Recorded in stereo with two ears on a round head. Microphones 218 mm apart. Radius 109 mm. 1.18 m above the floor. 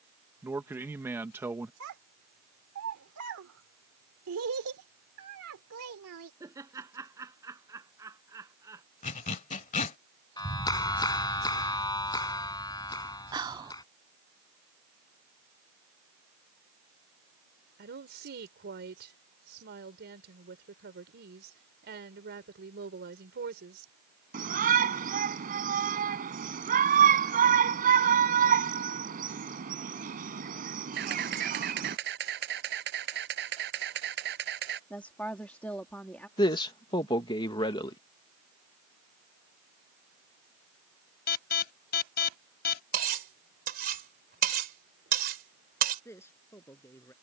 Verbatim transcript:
nor could any man tell when... I don't see quite, smiled Danton with recovered ease and rapidly mobilizing forces. Thus farther still upon the apple. This Bobo gave readily. This Bobo gave readily.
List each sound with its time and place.
0.4 s a man speaking: 10° right (ahead or behind)
1.8 s a child speaking: 70° right (ahead or behind)
6.4 s laughter: 15° right (ahead or behind)
9.0 s a zipper: 35° left (ahead or behind)
10.4 s a clap: 15° left (ahead or behind)
13.3 s whispering: 20° right (ahead or behind)
17.8 s a woman speaking: 45° right (ahead or behind)
24.3 s a shout: 35° right (ahead or behind)
31.0 s a camera shutter: 50° right (ahead or behind)
34.9 s a woman speaking: 5° left (ahead or behind)
36.4 s a man speaking: 20° left (ahead or behind)
41.3 s an alarm: 45° left (ahead or behind)
42.9 s cutlery clinking: 40° right (ahead or behind)
46.0 s a man speaking: 10° left (ahead or behind)